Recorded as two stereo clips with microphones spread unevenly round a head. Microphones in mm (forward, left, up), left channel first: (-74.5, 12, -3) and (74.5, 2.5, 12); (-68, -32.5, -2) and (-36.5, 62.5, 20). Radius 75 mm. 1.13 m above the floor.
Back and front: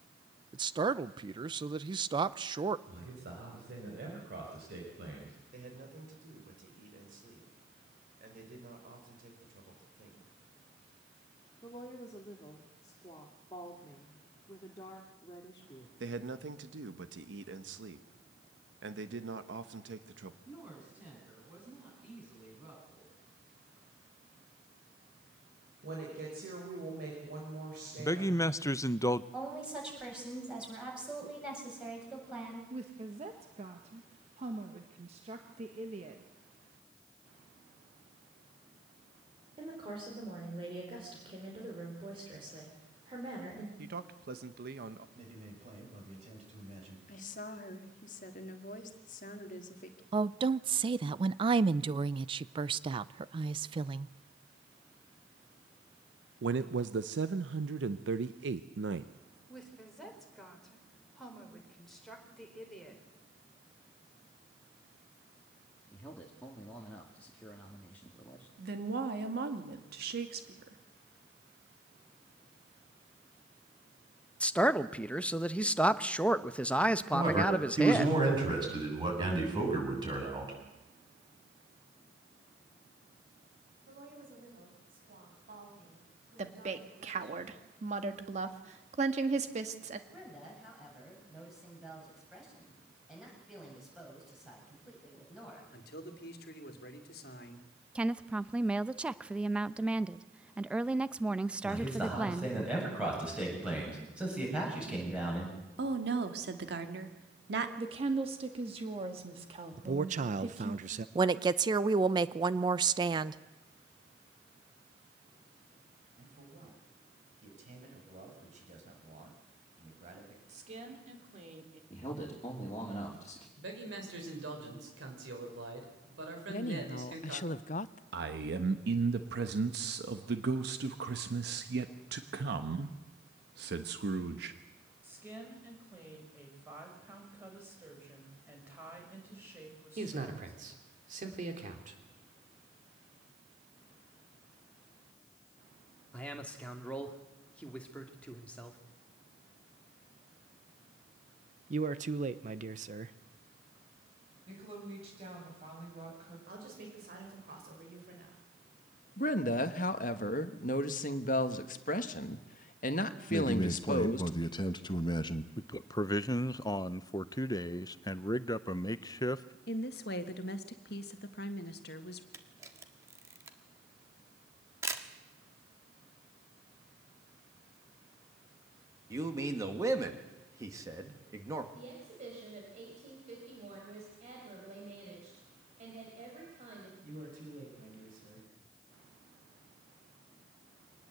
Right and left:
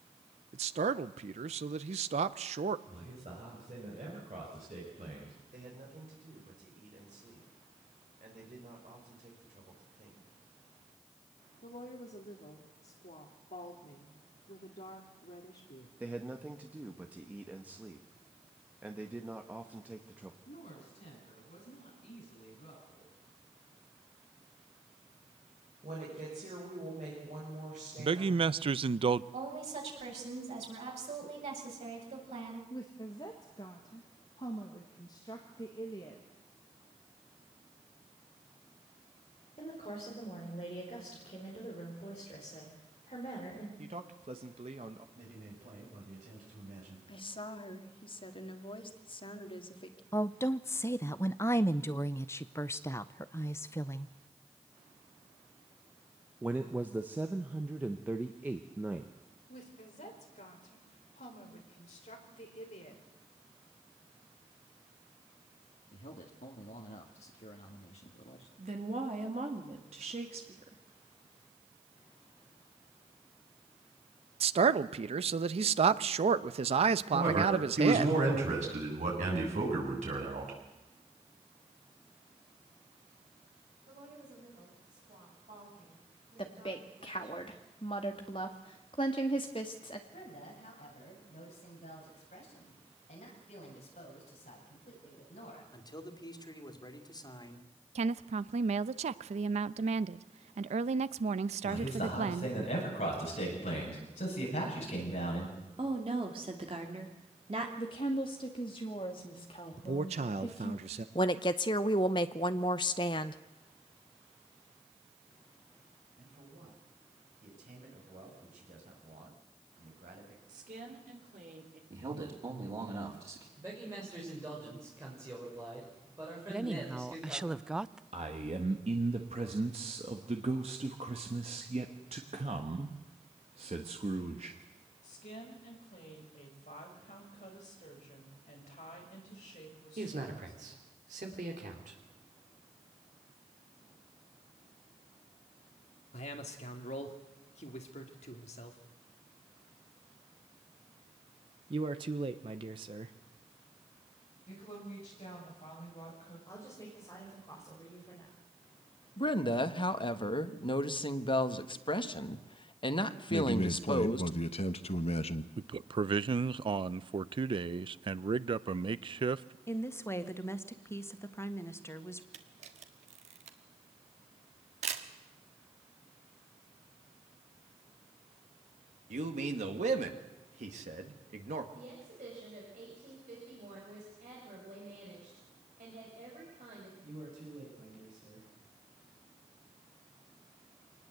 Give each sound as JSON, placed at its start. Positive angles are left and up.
{"t": 0.5, "sound": "a man speaking", "azimuth_deg": 55, "distance_m": 0.7}
{"t": 2.9, "sound": "a man speaking", "azimuth_deg": 20, "distance_m": 5.0}
{"t": 5.5, "sound": "a man speaking", "azimuth_deg": 35, "distance_m": 6.0}
{"t": 11.6, "sound": "a woman speaking", "azimuth_deg": -115, "distance_m": 2.0}
{"t": 16.0, "sound": "a man speaking", "azimuth_deg": -10, "distance_m": 1.5}
{"t": 20.4, "sound": "a woman speaking", "azimuth_deg": -85, "distance_m": 9.5}
{"t": 25.8, "sound": "a woman speaking", "azimuth_deg": 25, "distance_m": 5.0}
{"t": 28.0, "sound": "a man speaking", "azimuth_deg": 105, "distance_m": 0.7}
{"t": 29.3, "sound": "a woman speaking", "azimuth_deg": 80, "distance_m": 8.0}
{"t": 32.7, "sound": "a woman speaking", "azimuth_deg": -55, "distance_m": 1.6}
{"t": 39.6, "sound": "a woman speaking", "azimuth_deg": -65, "distance_m": 5.0}
{"t": 43.8, "sound": "a man speaking", "azimuth_deg": 20, "distance_m": 1.4}
{"t": 45.1, "sound": "a man speaking", "azimuth_deg": 45, "distance_m": 6.5}
{"t": 47.1, "sound": "a woman speaking", "azimuth_deg": -140, "distance_m": 2.0}
{"t": 50.1, "sound": "a woman speaking", "azimuth_deg": -60, "distance_m": 0.5}
{"t": 56.4, "sound": "a man speaking", "azimuth_deg": -10, "distance_m": 0.7}
{"t": 59.5, "sound": "a woman speaking", "azimuth_deg": -95, "distance_m": 4.5}
{"t": 65.9, "sound": "a man speaking", "azimuth_deg": -105, "distance_m": 2.0}
{"t": 68.6, "sound": "a woman speaking", "azimuth_deg": 20, "distance_m": 2.5}
{"t": 74.4, "sound": "a man speaking", "azimuth_deg": 95, "distance_m": 0.9}
{"t": 77.1, "sound": "a man speaking", "azimuth_deg": 60, "distance_m": 7.5}
{"t": 83.9, "sound": "a woman speaking", "azimuth_deg": 30, "distance_m": 8.0}
{"t": 86.4, "sound": "a woman speaking", "azimuth_deg": -50, "distance_m": 1.7}
{"t": 90.1, "sound": "a woman speaking", "azimuth_deg": -90, "distance_m": 8.0}
{"t": 95.7, "sound": "a man speaking", "azimuth_deg": -155, "distance_m": 2.5}
{"t": 98.0, "sound": "a woman speaking", "azimuth_deg": 80, "distance_m": 0.7}
{"t": 101.6, "sound": "a man speaking", "azimuth_deg": -85, "distance_m": 8.5}
{"t": 105.8, "sound": "a woman speaking", "azimuth_deg": 15, "distance_m": 2.0}
{"t": 107.8, "sound": "a woman speaking", "azimuth_deg": -60, "distance_m": 2.5}
{"t": 109.8, "sound": "a man speaking", "azimuth_deg": 35, "distance_m": 0.9}
{"t": 111.2, "sound": "a woman speaking", "azimuth_deg": -70, "distance_m": 0.7}
{"t": 116.2, "sound": "a man speaking", "azimuth_deg": 40, "distance_m": 5.5}
{"t": 120.5, "sound": "a woman speaking", "azimuth_deg": 45, "distance_m": 4.0}
{"t": 121.9, "sound": "a man speaking", "azimuth_deg": 110, "distance_m": 3.5}
{"t": 123.6, "sound": "a man speaking", "azimuth_deg": -5, "distance_m": 6.0}
{"t": 126.5, "sound": "a woman speaking", "azimuth_deg": 165, "distance_m": 0.7}
{"t": 128.1, "sound": "a man speaking", "azimuth_deg": 15, "distance_m": 1.2}
{"t": 135.0, "sound": "a woman speaking", "azimuth_deg": -80, "distance_m": 5.0}
{"t": 140.0, "sound": "a man speaking", "azimuth_deg": 40, "distance_m": 3.5}
{"t": 146.1, "sound": "a man speaking", "azimuth_deg": -100, "distance_m": 2.5}
{"t": 151.7, "sound": "a man speaking", "azimuth_deg": 25, "distance_m": 1.0}
{"t": 154.5, "sound": "a woman speaking", "azimuth_deg": -60, "distance_m": 8.0}
{"t": 156.5, "sound": "a woman speaking", "azimuth_deg": -40, "distance_m": 5.5}
{"t": 159.2, "sound": "a woman speaking", "azimuth_deg": -145, "distance_m": 1.3}
{"t": 163.3, "sound": "a man speaking", "azimuth_deg": -120, "distance_m": 1.1}
{"t": 165.6, "sound": "a man speaking", "azimuth_deg": 115, "distance_m": 0.7}
{"t": 169.7, "sound": "a woman speaking", "azimuth_deg": -170, "distance_m": 1.7}
{"t": 172.3, "sound": "a camera shutter", "azimuth_deg": 70, "distance_m": 1.6}
{"t": 179.1, "sound": "a man speaking", "azimuth_deg": 70, "distance_m": 2.5}
{"t": 181.7, "sound": "a woman speaking", "azimuth_deg": 40, "distance_m": 5.0}
{"t": 187.0, "sound": "a man speaking", "azimuth_deg": 30, "distance_m": 6.5}